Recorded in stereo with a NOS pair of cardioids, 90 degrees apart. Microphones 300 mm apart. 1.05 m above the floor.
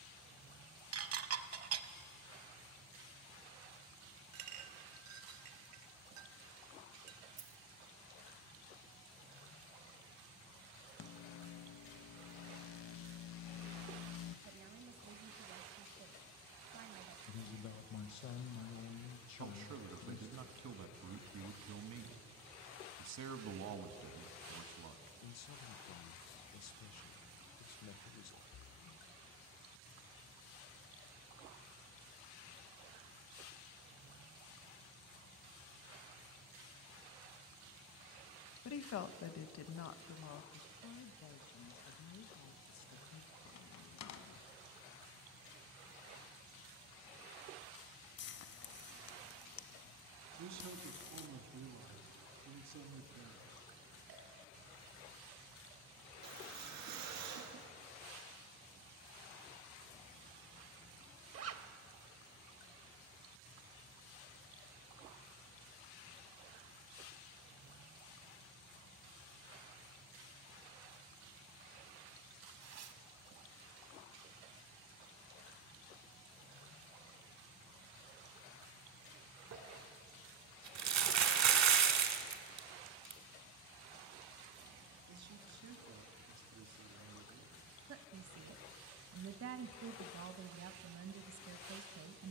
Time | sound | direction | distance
0.9 | dishes clattering | 55° right | 0.9 m
4.3 | a clink | 70° right | 1.2 m
7.4 | a dropped coin | 60° right | 1.3 m
11.0 | a microwave | 45° left | 0.6 m
14.4 | a woman speaking | 60° right | 1.1 m
17.3 | a man speaking | 70° left | 0.8 m
19.4 | a man speaking | 60° right | 1.3 m
25.2 | a man speaking | 60° left | 0.5 m
28.5 | a splash | 55° left | 0.5 m
38.6 | a woman speaking | 55° left | 0.7 m
40.5 | a woman speaking | 65° left | 0.9 m
43.5 | a crack | 65° left | 0.9 m
48.2 | frying | 55° left | 0.8 m
50.4 | a man speaking | 65° right | 1.5 m
54.1 | a pop | 70° right | 2.5 m
56.2 | a whoosh | 65° right | 2.0 m
61.3 | a zipper | 55° right | 0.8 m
72.6 | tearing paper | 65° right | 1.4 m
79.5 | crumpling | 65° right | 1.6 m
85.1 | a man speaking | 70° right | 2.0 m
87.9 | a woman speaking | 55° right | 1.0 m